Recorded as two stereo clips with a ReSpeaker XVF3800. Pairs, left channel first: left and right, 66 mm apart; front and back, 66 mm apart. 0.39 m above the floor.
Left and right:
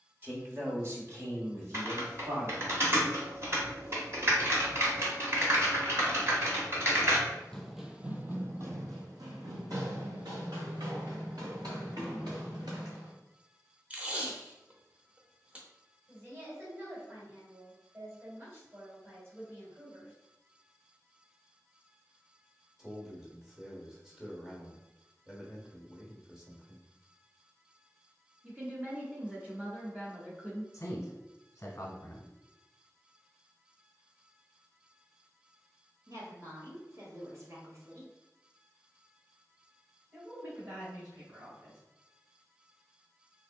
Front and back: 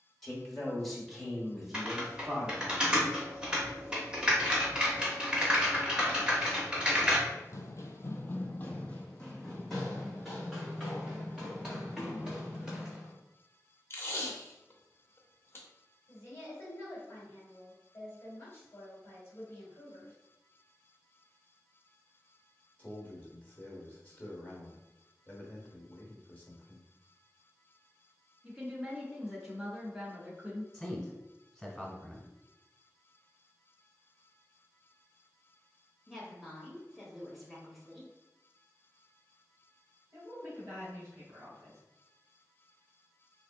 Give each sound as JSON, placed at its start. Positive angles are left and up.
{"t": 0.2, "sound": "a man speaking", "azimuth_deg": -80, "distance_m": 0.9}
{"t": 1.7, "sound": "typing on a keyboard", "azimuth_deg": -110, "distance_m": 1.1}
{"t": 7.3, "sound": "running footsteps", "azimuth_deg": 25, "distance_m": 0.6}
{"t": 13.9, "sound": "tape being pulled", "azimuth_deg": -25, "distance_m": 0.7}
{"t": 16.1, "sound": "a woman speaking", "azimuth_deg": -45, "distance_m": 1.8}
{"t": 22.8, "sound": "a man speaking", "azimuth_deg": -20, "distance_m": 1.1}
{"t": 28.4, "sound": "a woman speaking", "azimuth_deg": -110, "distance_m": 0.8}
{"t": 30.7, "sound": "a man speaking", "azimuth_deg": 90, "distance_m": 1.0}
{"t": 36.1, "sound": "a woman speaking", "azimuth_deg": -90, "distance_m": 1.2}
{"t": 40.1, "sound": "a woman speaking", "azimuth_deg": -125, "distance_m": 1.8}